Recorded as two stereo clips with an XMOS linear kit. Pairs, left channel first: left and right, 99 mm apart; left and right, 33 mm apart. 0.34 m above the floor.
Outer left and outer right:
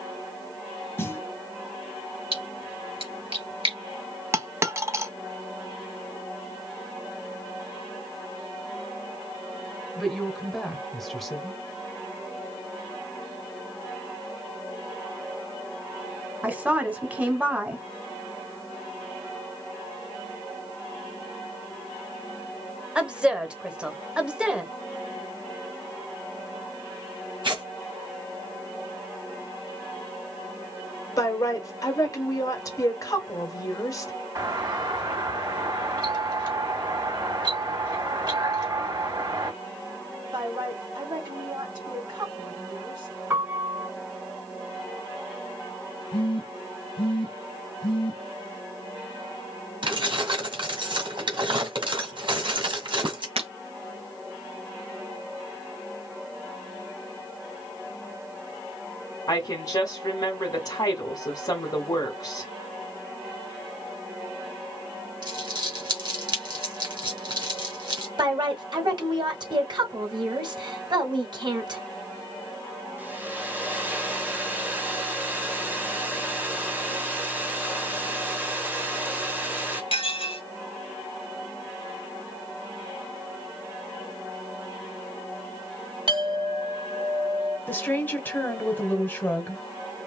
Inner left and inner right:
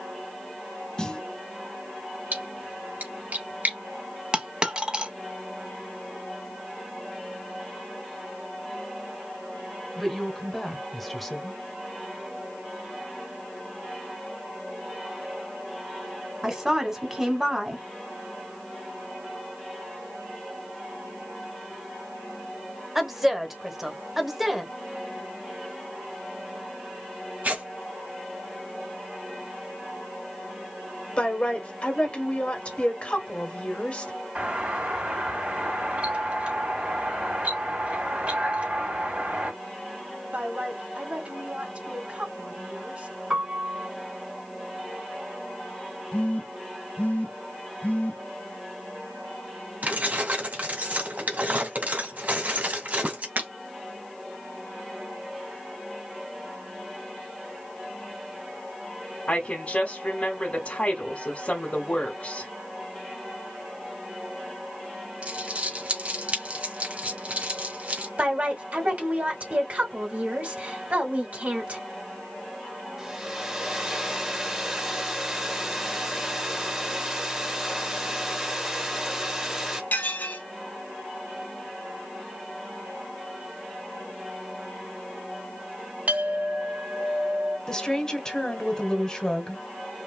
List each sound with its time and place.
1.0 s a snare drum: 25° left (ahead or behind), 0.6 m
2.3 s a splash: 65° right (ahead or behind), 2.5 m
4.3 s a dropped coin: 30° right (ahead or behind), 0.7 m
10.0 s a woman speaking: centre (ahead or behind), 1.2 m
16.4 s a woman speaking: 15° right (ahead or behind), 1.2 m
22.9 s a woman speaking: 10° right (ahead or behind), 0.9 m
27.4 s tearing paper: 55° right (ahead or behind), 2 m
31.2 s a woman speaking: 35° left (ahead or behind), 1.7 m
34.4 s a doorbell: 45° right (ahead or behind), 3 m
40.3 s a woman speaking: 40° right (ahead or behind), 2.5 m
43.3 s a piano: 25° right (ahead or behind), 1.3 m
46.1 s a phone buzzing: 60° left (ahead or behind), 0.9 m
49.8 s keys jangling: 55° right (ahead or behind), 2.0 m
53.4 s breaking glass: 80° right, 1.7 m
59.3 s a woman speaking: 45° left (ahead or behind), 1.3 m
65.2 s crumpling: 45° right (ahead or behind), 2.5 m
68.2 s a woman speaking: 50° right (ahead or behind), 2.0 m
73.0 s a hair dryer: 20° right (ahead or behind), 1.4 m
79.9 s dishes clattering: 65° left (ahead or behind), 1.5 m
86.1 s a clink: 55° right (ahead or behind), 1.3 m
87.7 s a woman speaking: 20° left (ahead or behind), 1.5 m